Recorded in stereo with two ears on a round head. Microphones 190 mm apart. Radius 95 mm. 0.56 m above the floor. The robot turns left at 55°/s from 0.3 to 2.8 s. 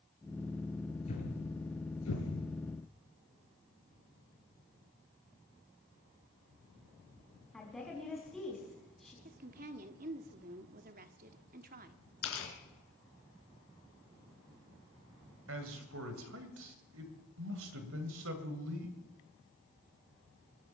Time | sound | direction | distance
1.1 | a thud | 35° left (ahead or behind) | 4 m
7.5 | a woman speaking | 5° left (ahead or behind) | 4 m
9.2 | a woman speaking | 40° right (ahead or behind) | 1.0 m
12.2 | tearing paper | 75° left (ahead or behind) | 3.5 m
15.5 | a man speaking | 70° right (ahead or behind) | 2.5 m